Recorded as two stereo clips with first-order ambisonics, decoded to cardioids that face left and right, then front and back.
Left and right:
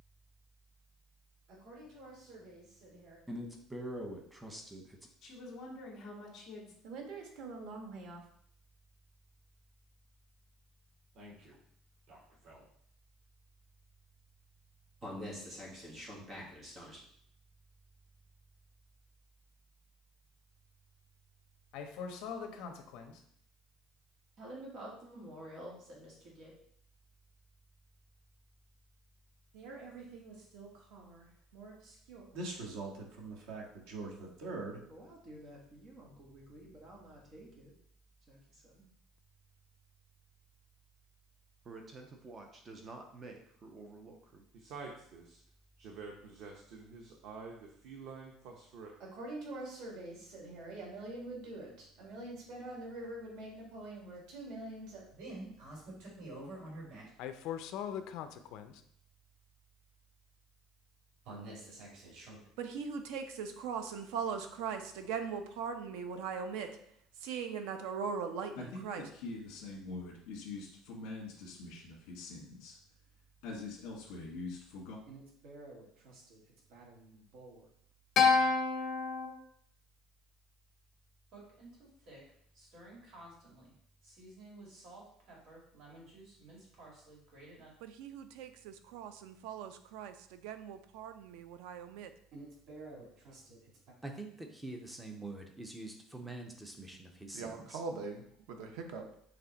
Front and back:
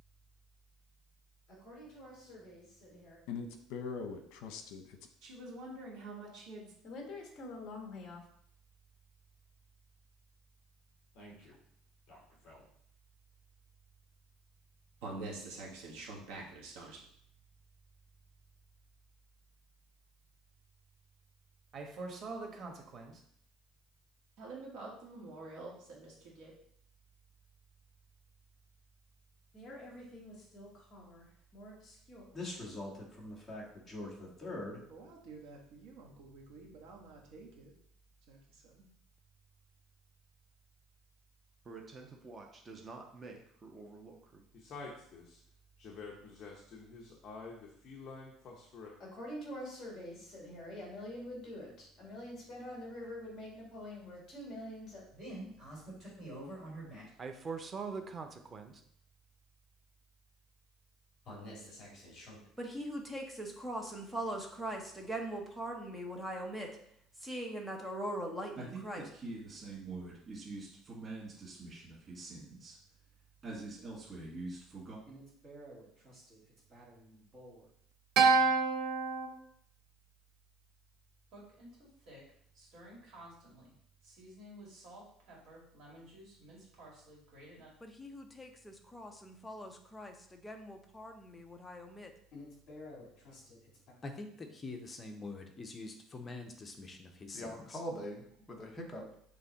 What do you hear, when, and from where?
1.5 s a woman speaking: 50° right, 3.5 m
3.3 s a man speaking: 10° right, 0.8 m
5.2 s a woman speaking: 155° left, 1.9 m
6.8 s a woman speaking: 55° right, 1.1 m
11.1 s a man speaking: 40° right, 3.5 m
15.0 s a man speaking: 165° right, 1.7 m
21.7 s a man speaking: 120° left, 1.1 m
24.4 s a woman speaking: 145° right, 2 m
29.5 s a woman speaking: 75° right, 1.2 m
32.3 s a man speaking: 85° right, 1.6 m
34.9 s a man speaking: 155° right, 1.4 m
41.6 s a man speaking: 125° right, 0.6 m
44.5 s a man speaking: 55° right, 0.8 m
49.0 s a woman speaking: 65° right, 2.5 m
55.1 s a man speaking: 95° right, 3 m
57.2 s a man speaking: 110° left, 0.5 m
61.2 s a man speaking: 60° right, 3 m
62.6 s a woman speaking: 95° right, 0.8 m
68.5 s a man speaking: 115° left, 1.5 m
75.1 s a man speaking: 115° right, 1.8 m
78.2 s a guitar: 140° left, 0.9 m
81.3 s a woman speaking: 135° right, 2.5 m
87.8 s a woman speaking: 80° right, 0.5 m
92.3 s a man speaking: 50° right, 3 m
94.0 s a man speaking: 20° right, 0.5 m
97.3 s a man speaking: 75° right, 0.9 m